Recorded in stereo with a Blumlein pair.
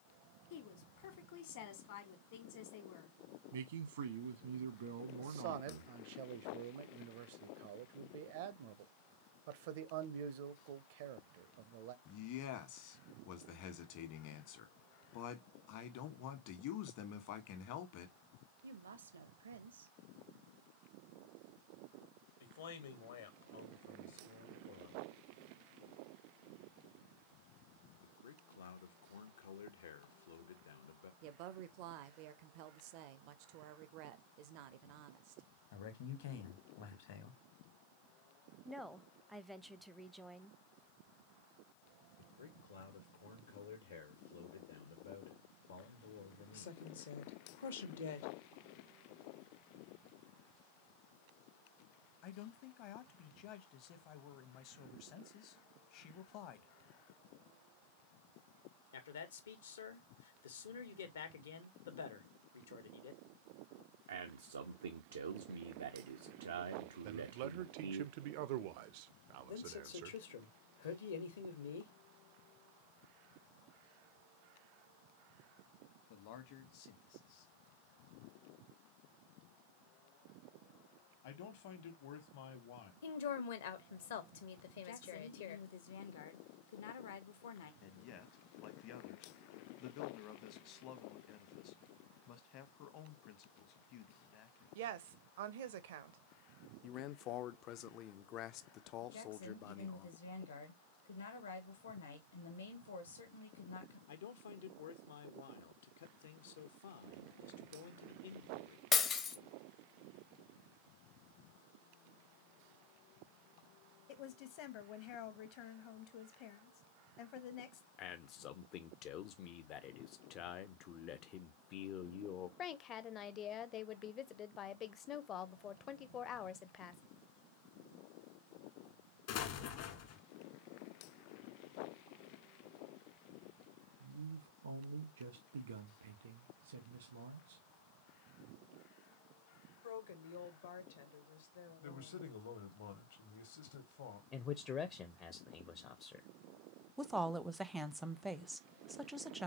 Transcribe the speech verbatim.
He was perfectly satisfied with things as they were. Making free with neither bill nor sonnet on Shelley's room at University College would be admirable, but for the unmusical character of the letter. Yes, was the hesitating answer. But I don't want to use them if I can help it. You must know the prince. A flaming lamp hung from the ceiling below. A great cloud of corn-colored hair floated down the belt. The above reply, we are compelled to say, much to our regret, is not even honest. I reckon you can, Laptail. No, I ventured to rejoin. A great cloud of corn-colored hair floated down about it, falling below the knee. Second said, crush him dead. I don't think I ought to be judged as if I were in my sober senses, she replied. After that speech, sir, the sooner you get back again, the better, retorted Edith. And something tells me that it is time to then let, let her teach be. him to be otherwise, Alice had answered. Then said Sir Tristram, heard ye anything of me? The larger synthesis. I don't find it worth my while. King Jorm went out himself to meet the famous charioteer. With his vanguard, could not arrive before night. And yet, like the others, the builder of this slovenly edifice must have her own principles of beauty and accuracy. Yes, on his account. He ran forward presently and grasped the tall Jackson, soldier by the arm. With his vanguard, could not arrive before night, and the main force certainly could not come. I don't find it worth my while to cut things so fine as to go into the inquiry. It was December when Harold returned home to his parents, and for the next... And something tells me that it is time to let him feel your... Frank had an idea they would be visited by a big snowfall before twenty-four hours had passed. You've only just begun painting, said Miss Lawrence. Brogan, the old bartender, was there alone. They were sitting alone at lunch, and the assistant thought... In which direction? Asked the English officer. Withal, it was a handsome face, such as a gentleman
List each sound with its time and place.
0.5 s a woman speaking: 50° left, 1.4 m
3.5 s a man speaking: 60° right, 0.9 m
5.2 s a man speaking: 50° right, 0.7 m
12.1 s a man speaking: 45° left, 1.3 m
18.6 s a woman speaking: 65° right, 0.8 m
22.4 s a man speaking: 60° left, 1.3 m
28.0 s a man speaking: 65° left, 0.9 m
31.2 s a woman speaking: 45° right, 0.6 m
35.7 s a man speaking: 55° left, 1.4 m
38.6 s a woman speaking: straight ahead, 0.6 m
42.2 s a man speaking: 65° left, 1.3 m
46.5 s a woman speaking: 60° left, 1.1 m
52.2 s a man speaking: 40° left, 1.0 m
58.9 s a man speaking: 65° left, 1.2 m
64.1 s a man speaking: 65° right, 0.5 m
67.0 s a man speaking: 45° right, 0.5 m
69.5 s a man speaking: 60° left, 1.2 m
76.1 s a man speaking: 45° left, 1.2 m
81.2 s a man speaking: 50° left, 1.3 m
83.0 s a woman speaking: 60° left, 1.1 m
84.8 s a woman speaking: 60° left, 0.9 m
87.8 s a man speaking: 40° left, 1.0 m
94.8 s a woman speaking: 55° right, 0.7 m
96.8 s a man speaking: 35° left, 0.5 m
99.1 s a woman speaking: 70° left, 1.4 m
104.1 s a man speaking: 60° left, 0.9 m
108.9 s breaking glass: 25° left, 0.7 m
114.1 s a woman speaking: 40° left, 1.0 m
118.0 s a man speaking: 35° left, 0.6 m
122.6 s a woman speaking: 30° left, 0.7 m
129.3 s an explosion: 45° left, 1.4 m
134.0 s a man speaking: 70° right, 1.1 m
139.8 s a woman speaking: 65° left, 1.4 m
141.8 s a man speaking: 60° left, 1.4 m
144.3 s a man speaking: 25° left, 0.7 m
147.0 s a woman speaking: 5° right, 0.6 m